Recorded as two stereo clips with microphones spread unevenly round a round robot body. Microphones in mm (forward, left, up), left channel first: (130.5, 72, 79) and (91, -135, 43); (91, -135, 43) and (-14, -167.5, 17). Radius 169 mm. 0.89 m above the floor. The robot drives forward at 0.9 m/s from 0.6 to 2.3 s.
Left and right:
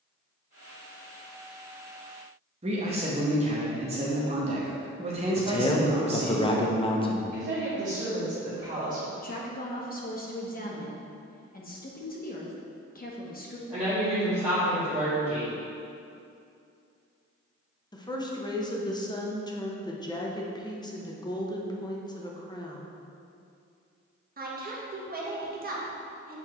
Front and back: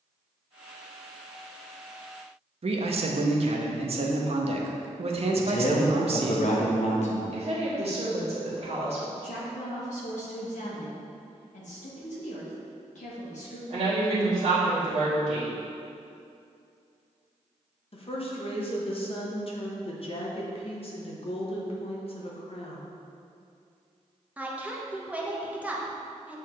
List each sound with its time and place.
2.6 s a man speaking: 160° right, 0.7 m
5.4 s a man speaking: 10° left, 1.1 m
7.3 s a woman speaking: 155° right, 1.9 m
9.2 s a woman speaking: 25° left, 1.2 m
13.7 s a woman speaking: 175° right, 1.4 m
17.9 s a woman speaking: 5° left, 1.0 m
24.4 s a woman speaking: 100° right, 1.2 m